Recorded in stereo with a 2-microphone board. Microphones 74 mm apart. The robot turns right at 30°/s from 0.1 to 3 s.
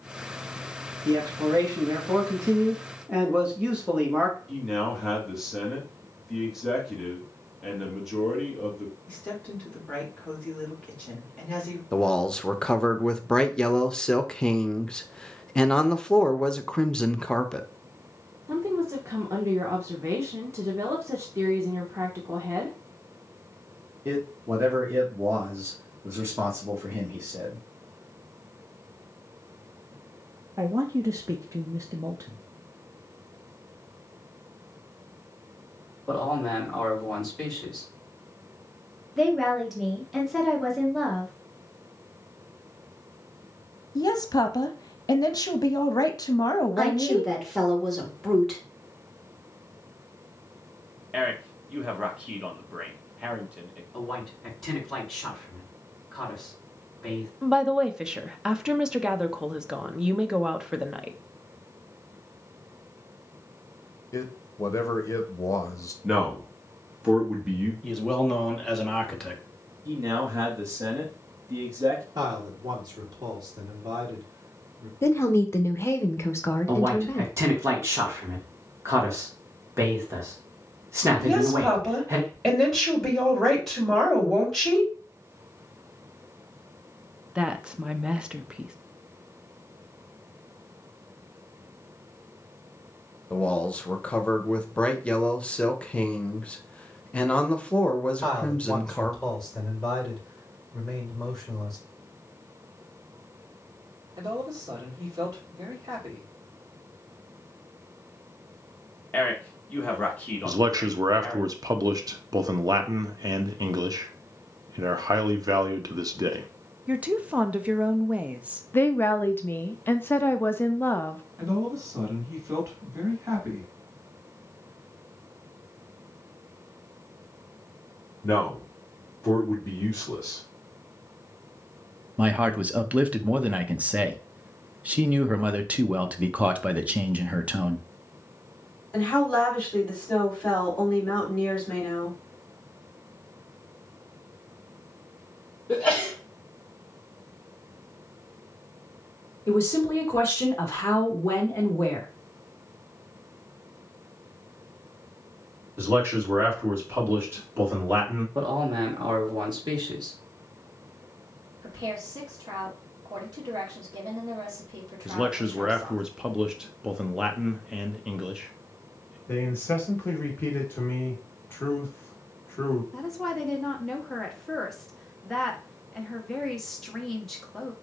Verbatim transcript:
The exploration therefore continued and was usefully marked. He now had the Senate, the executive, and the majority of the... He stepped into the bright, cozy little kitchen, and as he... The walls were covered with bright yellow silk hangings, and on the floor was a crimson carpet. Something must have come under your observation to develop such theories in your practical head. It, whatever it was, was responsible for him, he said. I want you to speak to Mister Moulton. But all men are of one species. They rallied me and said I was in love. Yes, Papa, and then she'll be all right tomorrow, won't I knew you? That fellow was a brute. Eric, you have Rakid on the brain. Harrington, a white actinic light shot from it. Caught us. Bathe. By the way, Fisher, after Mister Gathercole has gone, you may go out for the night. It, whatever it was. No, for it would be you. He is well known as an architect. He now had the Senate, the exec. I'll at once repulsed and invited. Then he'll meet the New Haven Coast Guard. A white actinic light shot from it. Caught us. Bathed us. Snapped it away. Yes, Papa. And, and then she'll be all right tomorrow, won't she? That's my masterpiece. The walls were covered with bright yellow silk hangings, and on the floor was a Child, crimson carpet. Repulsed and invited, remained motionless. And all of a sudden, he felt very happy. Eric, you have Rakid on. His lectures were afterwards published both in Latin and English, and are highly valued to this day. You're too fond of your own ways. They rallied me and said I was in love. And all of a sudden, he felt very happy. No, for it would be useless. My heart was uplifted more than I can say. She knew her mother too well to be caught by the change in her tone. And how lavishly the snow fell, only mountaineers may know. It was simply a question of how, when, and where. His lectures were afterwards published both in Latin. But all men are of one species. Prepare six trout according to directions given in the recipe for trout. His lectures were afterwards published both in Latin and English. They incessantly repeated to me, truth, truth. That is why they did not know her at first. That and her very strange clothes.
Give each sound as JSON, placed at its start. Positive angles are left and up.
{"t": 1.1, "sound": "a man speaking", "azimuth_deg": -75, "distance_m": 1.7}
{"t": 4.5, "sound": "a man speaking", "side_deg": -5, "distance_m": 2.0}
{"t": 9.1, "sound": "a woman speaking", "side_deg": 20, "distance_m": 2.5}
{"t": 11.9, "sound": "a man speaking", "side_deg": 10, "distance_m": 0.5}
{"t": 18.5, "sound": "a woman speaking", "side_deg": -40, "distance_m": 1.0}
{"t": 24.1, "sound": "a man speaking", "side_deg": -35, "distance_m": 1.1}
{"t": 30.6, "sound": "a man speaking", "side_deg": -45, "distance_m": 0.5}
{"t": 36.1, "sound": "a man speaking", "side_deg": 5, "distance_m": 3.5}
{"t": 39.2, "sound": "a woman speaking", "side_deg": 0, "distance_m": 0.9}
{"t": 44.0, "sound": "a woman speaking", "side_deg": 60, "distance_m": 0.7}
{"t": 46.8, "sound": "a woman speaking", "side_deg": 0, "distance_m": 2.0}
{"t": 51.1, "sound": "a man speaking", "side_deg": -15, "distance_m": 1.0}
{"t": 53.9, "sound": "a man speaking", "side_deg": 0, "distance_m": 4.0}
{"t": 57.4, "sound": "a woman speaking", "side_deg": -10, "distance_m": 0.6}
{"t": 64.1, "sound": "a man speaking", "side_deg": 45, "distance_m": 0.8}
{"t": 66.0, "sound": "a man speaking", "side_deg": -15, "distance_m": 1.0}
{"t": 67.8, "sound": "a man speaking", "side_deg": 5, "distance_m": 1.3}
{"t": 69.8, "sound": "a man speaking", "side_deg": -45, "distance_m": 1.4}
{"t": 72.2, "sound": "a man speaking", "side_deg": -70, "distance_m": 1.8}
{"t": 75.0, "sound": "a woman speaking", "side_deg": 35, "distance_m": 0.8}
{"t": 76.7, "sound": "a man speaking", "side_deg": -40, "distance_m": 1.9}
{"t": 81.2, "sound": "a woman speaking", "side_deg": 5, "distance_m": 3.5}
{"t": 87.3, "sound": "a woman speaking", "side_deg": -15, "distance_m": 0.6}
{"t": 93.3, "sound": "a man speaking", "side_deg": 15, "distance_m": 0.7}
{"t": 98.2, "sound": "a man speaking", "side_deg": 10, "distance_m": 4.0}
{"t": 104.2, "sound": "a man speaking", "side_deg": -60, "distance_m": 2.5}
{"t": 109.1, "sound": "a man speaking", "side_deg": 20, "distance_m": 1.2}
{"t": 110.5, "sound": "a man speaking", "side_deg": -55, "distance_m": 0.7}
{"t": 116.9, "sound": "a woman speaking", "side_deg": -20, "distance_m": 0.6}
{"t": 118.7, "sound": "a woman speaking", "side_deg": 30, "distance_m": 0.5}
{"t": 121.4, "sound": "a man speaking", "side_deg": -45, "distance_m": 1.8}
{"t": 128.2, "sound": "a man speaking", "side_deg": 25, "distance_m": 2.0}
{"t": 132.2, "sound": "a man speaking", "side_deg": -20, "distance_m": 0.5}
{"t": 138.9, "sound": "a woman speaking", "side_deg": 20, "distance_m": 3.5}
{"t": 145.7, "sound": "a sneeze", "side_deg": 20, "distance_m": 2.5}
{"t": 149.5, "sound": "a woman speaking", "side_deg": 35, "distance_m": 1.8}
{"t": 155.8, "sound": "a man speaking", "side_deg": -35, "distance_m": 2.5}
{"t": 158.3, "sound": "a man speaking", "side_deg": -70, "distance_m": 1.8}
{"t": 161.6, "sound": "a woman speaking", "side_deg": -60, "distance_m": 2.5}
{"t": 165.1, "sound": "a man speaking", "side_deg": -10, "distance_m": 0.5}
{"t": 169.3, "sound": "a man speaking", "side_deg": 30, "distance_m": 1.3}
{"t": 172.9, "sound": "a woman speaking", "side_deg": 5, "distance_m": 1.4}